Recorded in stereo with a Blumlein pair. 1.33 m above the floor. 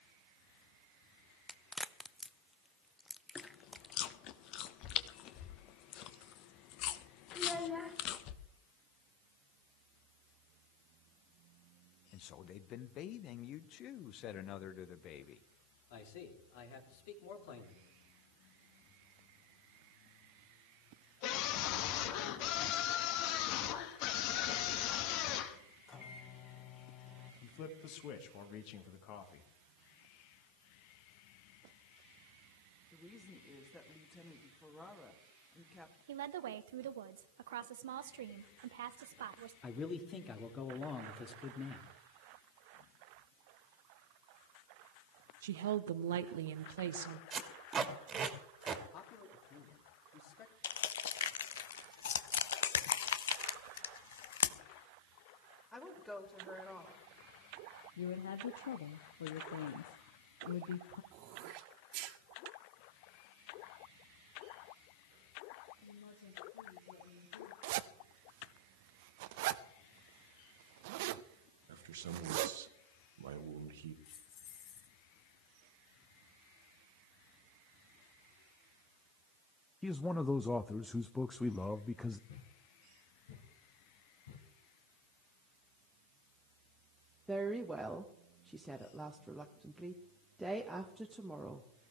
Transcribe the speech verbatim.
And so they've been bathing you too, said another to the baby. I see. I have to speak more plainly. He flipped the switch while reaching for the coffee. The reason is that Lieutenant Ferrara and Captain... He led the way through the woods, across a small stream, and past a spot where... I really think I will go along with this good man. She held them lightly in place. And... Popular opinion. Respect. I wouldn't go to her at all. You would have your trouble for your friends. It would be... After some weeks, my wound healed. He is one of those authors whose books we love because very well, she said at last reluctantly. Day after tomorrow.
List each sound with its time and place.
1.5 s a crack: 5° left, 0.7 m
3.4 s chewing: 40° left, 1.2 m
7.3 s a child speaking: 5° left, 2 m
12.1 s a man speaking: 35° left, 0.9 m
15.9 s a man speaking: 50° left, 3.5 m
21.2 s a scream: 40° left, 2 m
25.9 s a microwave: 30° left, 3.5 m
27.4 s a man speaking: 40° left, 1.9 m
32.9 s a woman speaking: 15° left, 2 m
36.1 s a woman speaking: 60° right, 1.0 m
39.6 s a man speaking: 25° left, 2.5 m
45.4 s a woman speaking: 60° right, 0.9 m
47.3 s tape being pulled: 25° right, 2 m
48.9 s a man speaking: 35° left, 3 m
50.6 s crushing: 65° left, 0.9 m
55.7 s a woman speaking: 10° left, 3.5 m
58.0 s a woman speaking: 60° left, 0.7 m
61.1 s throat clearing: 45° right, 1.9 m
65.8 s a woman speaking: 70° left, 2 m
67.6 s a zipper: 50° right, 0.9 m
71.7 s a man speaking: 60° right, 1.4 m
74.0 s keys jangling: 45° left, 3.5 m
79.8 s a man speaking: 5° left, 0.6 m
82.3 s a thud: 65° left, 4 m
87.3 s a woman speaking: 5° right, 1.3 m